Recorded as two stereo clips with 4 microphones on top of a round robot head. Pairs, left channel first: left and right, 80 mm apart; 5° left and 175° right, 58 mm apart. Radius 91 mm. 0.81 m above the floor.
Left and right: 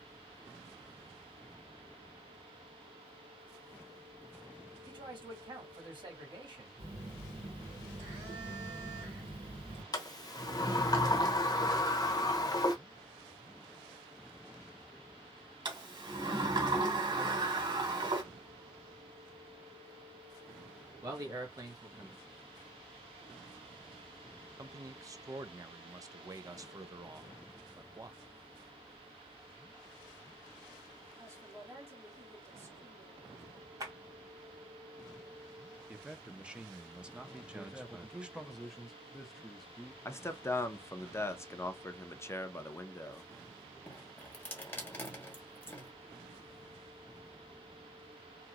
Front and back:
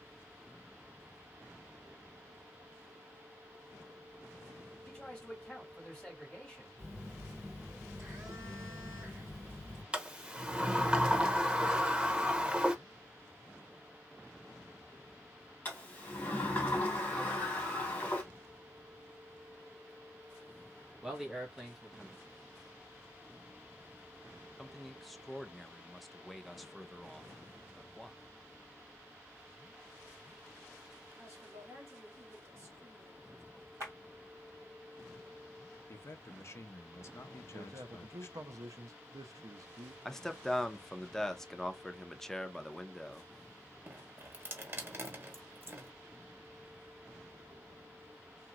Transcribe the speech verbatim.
He tries to account for their segregation. Well, the airplanes will come. Something extraordinary must await us further on. But what? As for the entity, he looked extremely. The effective machinery must not be judged by these propositions. This too is I stepped down from the desk and offered him a chair by the window.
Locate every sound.
4.9 s a man speaking: 75° right, 1.8 m
6.8 s a phone buzzing: 125° right, 1.8 m
9.9 s a sliding door: 115° left, 0.9 m
15.7 s a sliding door: 60° right, 1.4 m
21.0 s a man speaking: 90° right, 0.9 m
24.6 s a man speaking: 85° right, 0.5 m
31.2 s a woman speaking: 145° right, 2 m
33.8 s a clap: 135° right, 2 m
35.9 s a man speaking: 15° right, 0.6 m
37.5 s a man speaking: straight behind, 0.7 m
40.0 s a man speaking: 80° left, 0.7 m
43.9 s dripping: 150° left, 1.4 m